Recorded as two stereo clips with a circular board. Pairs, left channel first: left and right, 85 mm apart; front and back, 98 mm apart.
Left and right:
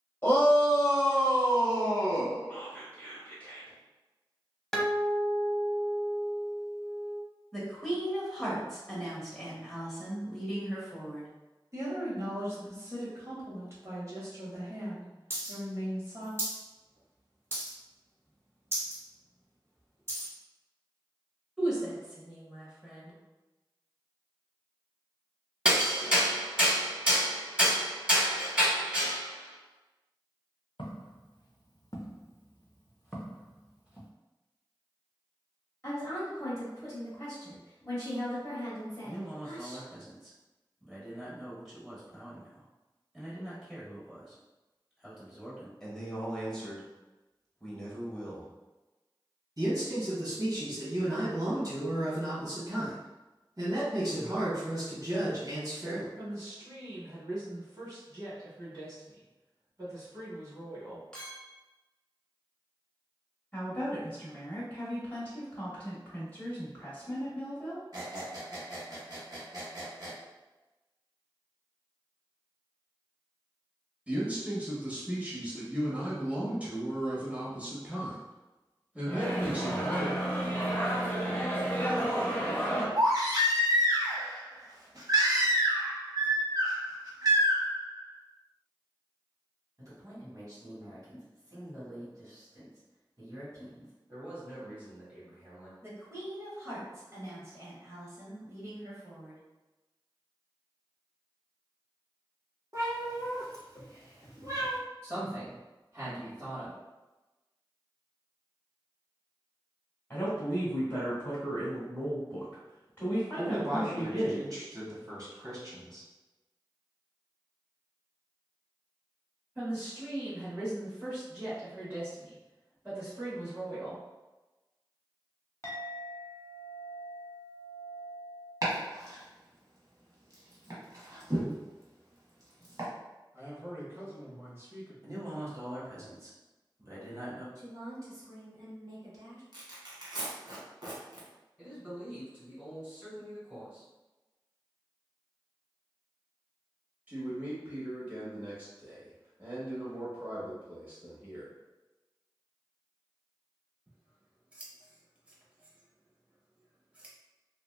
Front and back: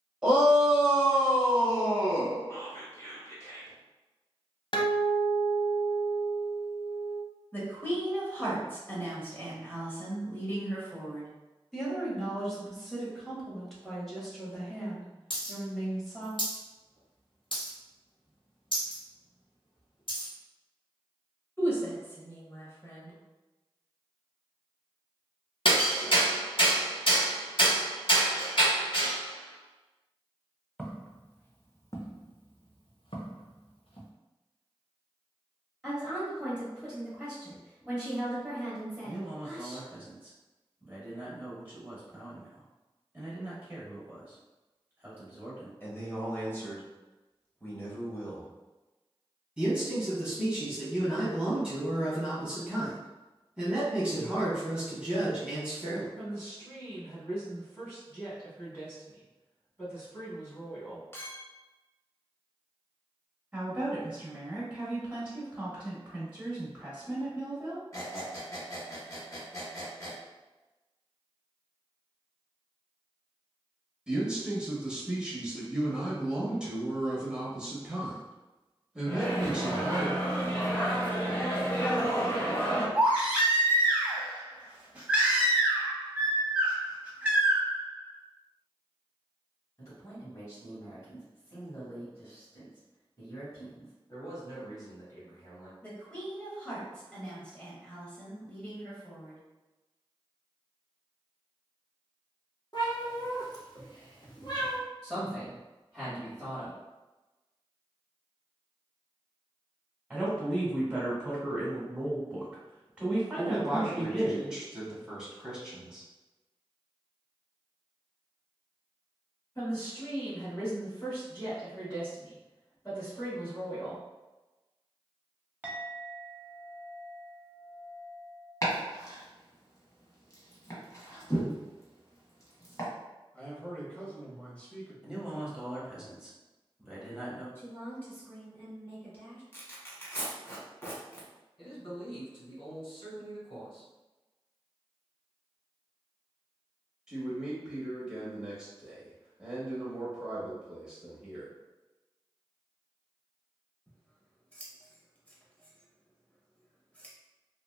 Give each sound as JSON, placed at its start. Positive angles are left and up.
{"t": 0.2, "sound": "a shout", "azimuth_deg": 110, "distance_m": 1.3}
{"t": 2.5, "sound": "whispering", "azimuth_deg": 35, "distance_m": 1.1}
{"t": 4.7, "sound": "a guitar", "azimuth_deg": 5, "distance_m": 0.5}
{"t": 7.5, "sound": "a woman speaking", "azimuth_deg": 10, "distance_m": 1.0}
{"t": 11.7, "sound": "a woman speaking", "azimuth_deg": -85, "distance_m": 1.1}
{"t": 15.3, "sound": "a dropped coin", "azimuth_deg": -30, "distance_m": 1.5}
{"t": 21.6, "sound": "a woman speaking", "azimuth_deg": -20, "distance_m": 0.9}
{"t": 25.6, "sound": "hammering", "azimuth_deg": -10, "distance_m": 1.4}
{"t": 30.8, "sound": "footsteps", "azimuth_deg": 90, "distance_m": 1.0}
{"t": 35.8, "sound": "a woman speaking", "azimuth_deg": 105, "distance_m": 1.0}
{"t": 39.0, "sound": "a man speaking", "azimuth_deg": -175, "distance_m": 0.9}
{"t": 45.8, "sound": "a man speaking", "azimuth_deg": 15, "distance_m": 0.9}
{"t": 49.6, "sound": "a man speaking", "azimuth_deg": -95, "distance_m": 1.5}
{"t": 56.2, "sound": "a woman speaking", "azimuth_deg": -60, "distance_m": 1.6}
{"t": 61.1, "sound": "a clink", "azimuth_deg": 25, "distance_m": 0.8}
{"t": 63.5, "sound": "a woman speaking", "azimuth_deg": 130, "distance_m": 0.9}
{"t": 67.9, "sound": "a squeak", "azimuth_deg": -55, "distance_m": 1.5}
{"t": 74.1, "sound": "a man speaking", "azimuth_deg": -120, "distance_m": 0.9}
{"t": 79.1, "sound": "a microwave", "azimuth_deg": 55, "distance_m": 0.7}
{"t": 83.0, "sound": "a baby crying", "azimuth_deg": -105, "distance_m": 1.1}
{"t": 89.8, "sound": "a man speaking", "azimuth_deg": -55, "distance_m": 1.8}
{"t": 94.1, "sound": "a man speaking", "azimuth_deg": -25, "distance_m": 1.9}
{"t": 95.8, "sound": "a woman speaking", "azimuth_deg": -70, "distance_m": 1.2}
{"t": 102.7, "sound": "a cat meowing", "azimuth_deg": -40, "distance_m": 1.5}
{"t": 105.0, "sound": "a man speaking", "azimuth_deg": -70, "distance_m": 1.2}
{"t": 110.1, "sound": "a woman speaking", "azimuth_deg": 120, "distance_m": 1.4}
{"t": 113.4, "sound": "a man speaking", "azimuth_deg": -100, "distance_m": 1.4}
{"t": 119.5, "sound": "a woman speaking", "azimuth_deg": -35, "distance_m": 1.6}
{"t": 125.6, "sound": "a clink", "azimuth_deg": 115, "distance_m": 0.8}
{"t": 128.6, "sound": "chopping", "azimuth_deg": -50, "distance_m": 1.0}
{"t": 133.3, "sound": "a man speaking", "azimuth_deg": -65, "distance_m": 1.0}
{"t": 135.0, "sound": "a man speaking", "azimuth_deg": -100, "distance_m": 1.1}
{"t": 137.6, "sound": "a woman speaking", "azimuth_deg": -65, "distance_m": 1.3}
{"t": 139.5, "sound": "tearing paper", "azimuth_deg": -65, "distance_m": 1.0}
{"t": 141.6, "sound": "a man speaking", "azimuth_deg": -15, "distance_m": 1.9}
{"t": 147.1, "sound": "a man speaking", "azimuth_deg": -110, "distance_m": 0.9}
{"t": 153.9, "sound": "scissors", "azimuth_deg": -45, "distance_m": 0.7}